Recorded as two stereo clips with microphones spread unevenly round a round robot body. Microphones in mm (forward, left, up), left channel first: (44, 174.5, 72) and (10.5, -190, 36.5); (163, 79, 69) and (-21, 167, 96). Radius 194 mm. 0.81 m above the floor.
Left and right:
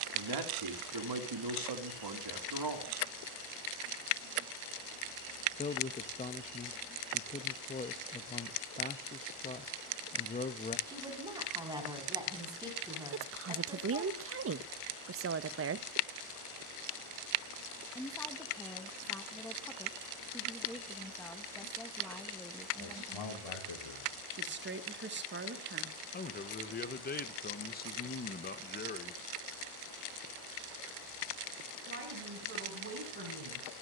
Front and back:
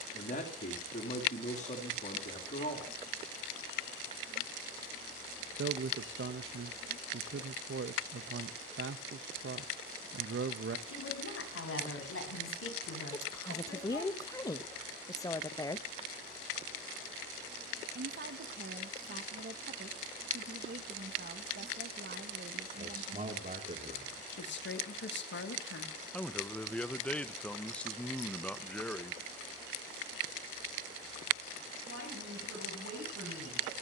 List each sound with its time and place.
0.1 s a man speaking: 80° right, 2.5 m
5.6 s a man speaking: 155° left, 0.7 m
10.9 s a woman speaking: 15° right, 6 m
13.1 s a woman speaking: 80° right, 0.7 m
17.9 s a woman speaking: 175° left, 1.2 m
22.8 s a man speaking: 105° left, 2.5 m
24.3 s a woman speaking: 40° right, 2 m
26.1 s a man speaking: 35° left, 1.1 m
31.9 s a woman speaking: 155° right, 6.5 m